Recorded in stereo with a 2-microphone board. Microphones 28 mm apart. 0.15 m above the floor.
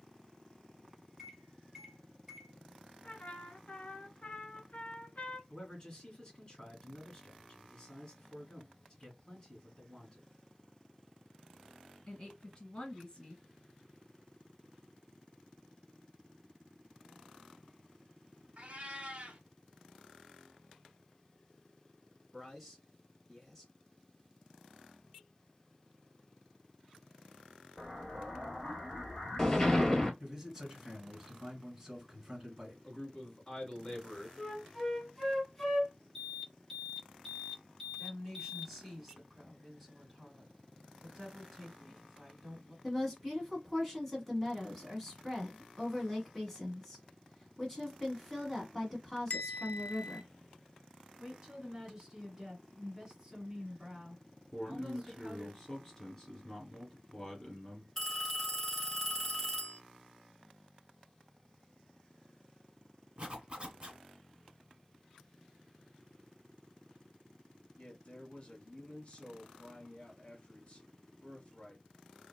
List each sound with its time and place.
1.2 s a microwave: 5° right (ahead or behind), 1.1 m
3.0 s a trumpet: 45° left (ahead or behind), 0.7 m
5.5 s a man speaking: 15° left (ahead or behind), 1.7 m
12.1 s a woman speaking: 35° left (ahead or behind), 1.6 m
18.6 s a cat meowing: 55° right (ahead or behind), 0.9 m
22.3 s a man speaking: 5° left (ahead or behind), 1.0 m
27.8 s an explosion: 15° left (ahead or behind), 1.1 m
30.2 s a man speaking: 15° right (ahead or behind), 1.5 m
32.8 s a man speaking: 20° left (ahead or behind), 1.7 m
34.4 s a flute: 10° left (ahead or behind), 0.9 m
36.1 s an alarm: 5° right (ahead or behind), 2.5 m
38.0 s a woman speaking: centre (ahead or behind), 1.9 m
42.8 s a woman speaking: 10° left (ahead or behind), 1.1 m
49.3 s a bell: 70° left (ahead or behind), 0.8 m
51.2 s a woman speaking: 20° right (ahead or behind), 1.9 m
54.5 s a man speaking: 15° left (ahead or behind), 1.8 m
58.0 s a phone ringing: 15° left (ahead or behind), 1.0 m
63.2 s a zipper: 35° right (ahead or behind), 1.3 m
67.8 s a man speaking: 40° left (ahead or behind), 1.4 m